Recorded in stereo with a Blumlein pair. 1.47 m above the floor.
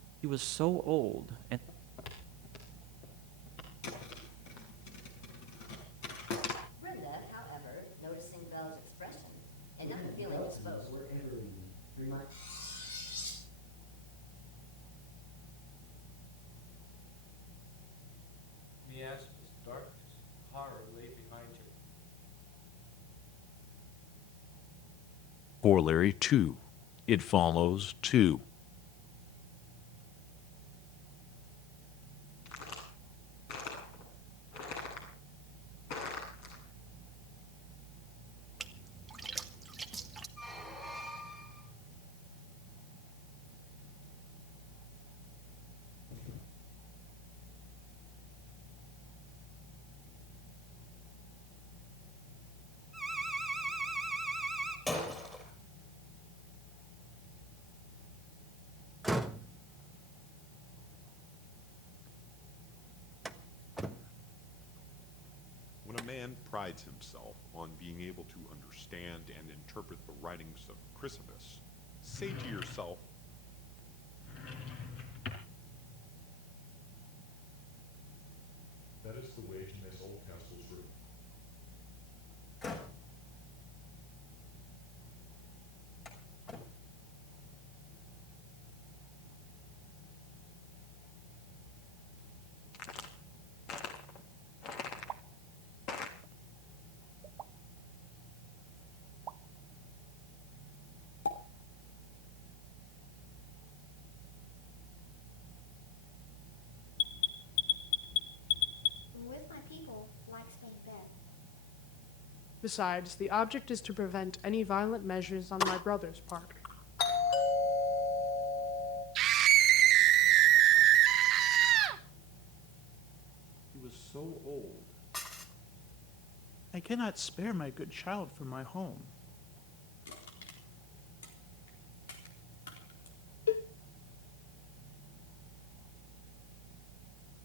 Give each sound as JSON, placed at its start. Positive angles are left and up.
{"t": 0.2, "sound": "a man speaking", "azimuth_deg": -40, "distance_m": 0.9}
{"t": 1.7, "sound": "footsteps", "azimuth_deg": 40, "distance_m": 6.0}
{"t": 3.8, "sound": "a thud", "azimuth_deg": 45, "distance_m": 5.5}
{"t": 6.8, "sound": "a woman speaking", "azimuth_deg": 70, "distance_m": 6.0}
{"t": 9.8, "sound": "a man speaking", "azimuth_deg": 65, "distance_m": 9.5}
{"t": 12.3, "sound": "cutlery clinking", "azimuth_deg": 65, "distance_m": 5.0}
{"t": 18.8, "sound": "a man speaking", "azimuth_deg": 50, "distance_m": 7.5}
{"t": 25.6, "sound": "a man speaking", "azimuth_deg": 30, "distance_m": 0.5}
{"t": 32.5, "sound": "a crack", "azimuth_deg": 45, "distance_m": 9.5}
{"t": 38.6, "sound": "a splash", "azimuth_deg": -10, "distance_m": 1.5}
{"t": 40.4, "sound": "a squeak", "azimuth_deg": 10, "distance_m": 4.0}
{"t": 46.0, "sound": "a thud", "azimuth_deg": 50, "distance_m": 6.0}
{"t": 52.9, "sound": "an alarm", "azimuth_deg": 0, "distance_m": 3.5}
{"t": 54.9, "sound": "breaking glass", "azimuth_deg": 10, "distance_m": 6.0}
{"t": 59.0, "sound": "a door slam", "azimuth_deg": 0, "distance_m": 1.4}
{"t": 65.8, "sound": "a man speaking", "azimuth_deg": 15, "distance_m": 1.6}
{"t": 72.1, "sound": "a drawer", "azimuth_deg": 35, "distance_m": 5.0}
{"t": 79.0, "sound": "a man speaking", "azimuth_deg": 50, "distance_m": 6.5}
{"t": 82.6, "sound": "a door slam", "azimuth_deg": 25, "distance_m": 6.0}
{"t": 92.7, "sound": "a crack", "azimuth_deg": 35, "distance_m": 3.5}
{"t": 95.1, "sound": "a pop", "azimuth_deg": -25, "distance_m": 0.9}
{"t": 101.2, "sound": "a pop", "azimuth_deg": 70, "distance_m": 2.5}
{"t": 107.0, "sound": "an alarm", "azimuth_deg": 50, "distance_m": 1.7}
{"t": 109.1, "sound": "a woman speaking", "azimuth_deg": 70, "distance_m": 4.5}
{"t": 112.6, "sound": "a woman speaking", "azimuth_deg": 30, "distance_m": 1.5}
{"t": 115.6, "sound": "a pop", "azimuth_deg": 35, "distance_m": 8.5}
{"t": 117.0, "sound": "a doorbell", "azimuth_deg": 45, "distance_m": 5.0}
{"t": 119.2, "sound": "a scream", "azimuth_deg": -35, "distance_m": 1.8}
{"t": 123.7, "sound": "a man speaking", "azimuth_deg": 15, "distance_m": 3.5}
{"t": 125.1, "sound": "dishes clattering", "azimuth_deg": 10, "distance_m": 1.9}
{"t": 126.7, "sound": "a man speaking", "azimuth_deg": 15, "distance_m": 1.4}
{"t": 130.1, "sound": "crushing", "azimuth_deg": 65, "distance_m": 4.0}
{"t": 133.5, "sound": "a cowbell", "azimuth_deg": 70, "distance_m": 1.0}